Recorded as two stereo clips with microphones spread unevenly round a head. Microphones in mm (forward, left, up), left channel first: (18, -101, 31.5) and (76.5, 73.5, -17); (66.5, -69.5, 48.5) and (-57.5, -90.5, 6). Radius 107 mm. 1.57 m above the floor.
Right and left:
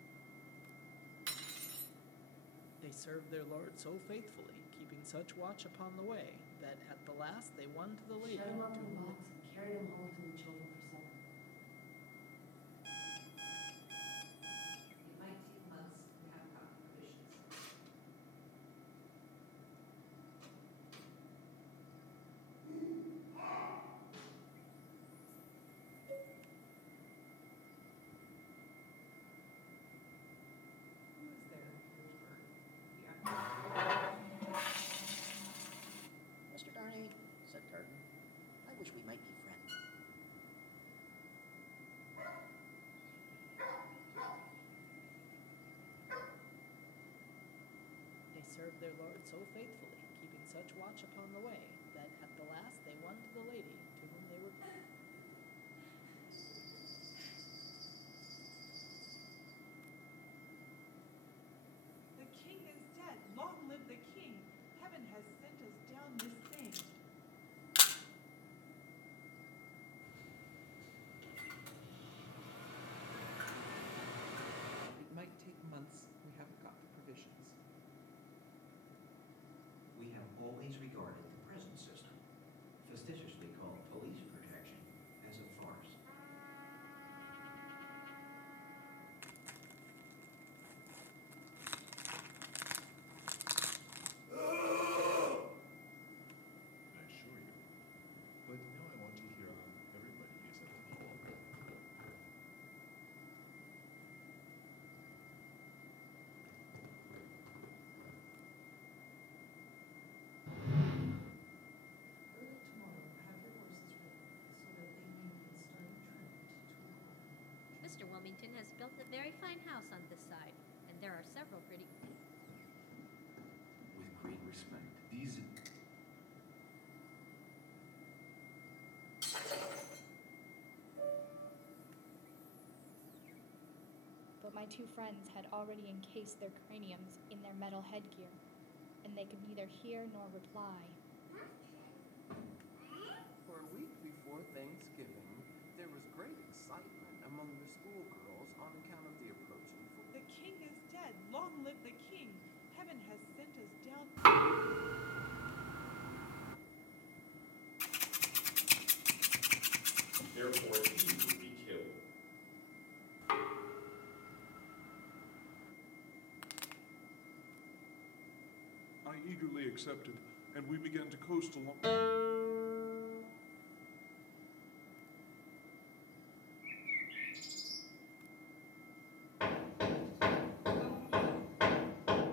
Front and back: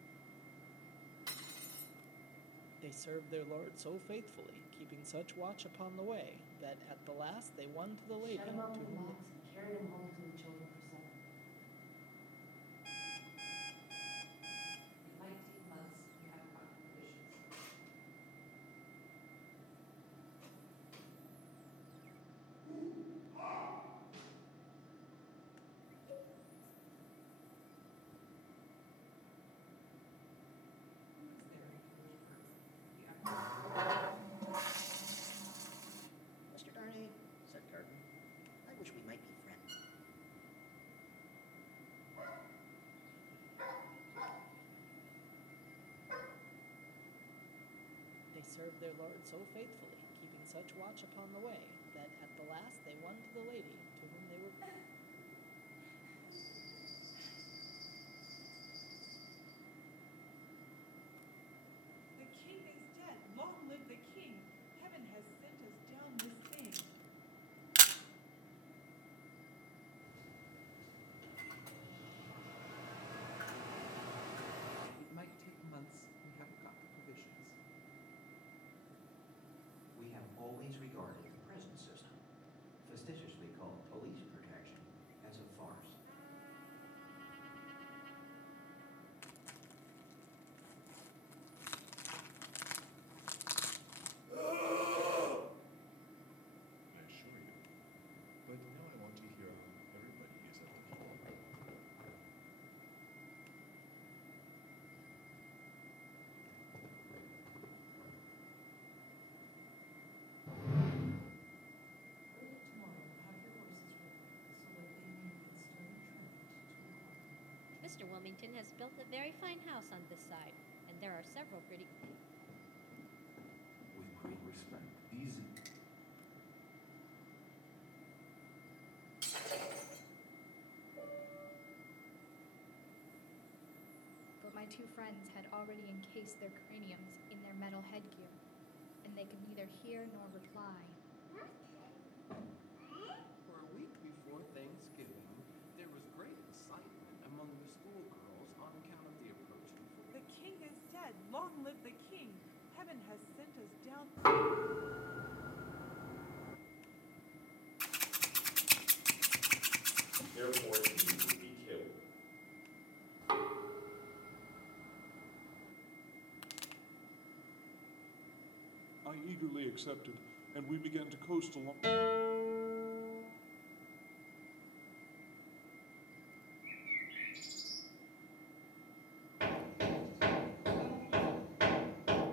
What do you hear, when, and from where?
1.3 s cutlery clinking: 110° left, 1.1 m
2.8 s a man speaking: 155° right, 0.5 m
8.1 s a woman speaking: 100° left, 8.5 m
12.8 s an alarm clock: 85° left, 2.0 m
15.0 s a woman speaking: 100° left, 9 m
17.3 s a drawer: 85° left, 3.5 m
22.6 s a shout: 125° left, 8.5 m
24.1 s a snare drum: 140° left, 2.5 m
26.1 s a cowbell: 155° left, 5 m
31.2 s a woman speaking: 175° left, 4.5 m
33.2 s a running tap: 95° right, 0.7 m
36.5 s a man speaking: straight ahead, 1.3 m
39.7 s a violin: 130° left, 2.5 m
42.2 s a dog barking: 125° left, 4.5 m
48.3 s a man speaking: 170° right, 0.7 m
54.6 s a giggle: 95° left, 8.5 m
56.3 s a bell: 105° left, 8.5 m
62.2 s a woman speaking: 165° left, 2 m
66.2 s a camera shutter: straight behind, 0.7 m
70.0 s a microwave: 110° left, 3.5 m
75.0 s a woman speaking: 30° left, 0.7 m
80.0 s a man speaking: 105° left, 8.5 m
86.0 s a trumpet: 155° left, 3 m
89.2 s tearing paper: 20° right, 0.6 m
94.3 s a scream: 130° left, 7.5 m
96.9 s a man speaking: 160° right, 1.1 m
100.7 s footsteps: 75° left, 5 m; by 102.3 s 70° left, 4 m
106.4 s footsteps: 65° left, 4 m; by 108.4 s 110° left, 3.5 m
110.5 s a whoosh: 100° left, 1.1 m
112.3 s a woman speaking: 90° left, 9 m
117.8 s a woman speaking: 160° right, 0.6 m
122.0 s running footsteps: 75° left, 5 m; by 124.8 s 95° left, 5 m
123.9 s a man speaking: 90° left, 2.5 m
125.6 s a finger snap: straight behind, 3.5 m
129.2 s breaking glass: 150° left, 4 m
131.0 s a piano: 110° left, 7.5 m
134.4 s a woman speaking: 15° left, 0.6 m
141.3 s a child speaking: 80° left, 4 m
143.5 s a woman speaking: 10° right, 1.2 m
150.1 s a woman speaking: 60° right, 0.7 m
154.2 s knocking: 80° left, 0.6 m
157.8 s scissors: 70° right, 0.9 m
160.3 s a man speaking: 105° left, 8 m
163.2 s knocking: 110° right, 0.6 m
166.4 s a pop: 30° right, 0.7 m
169.1 s a man speaking: 120° right, 1.0 m
171.8 s a guitar: 165° left, 5 m
176.6 s a bird: 130° left, 2.5 m
179.4 s hammering: 175° left, 3 m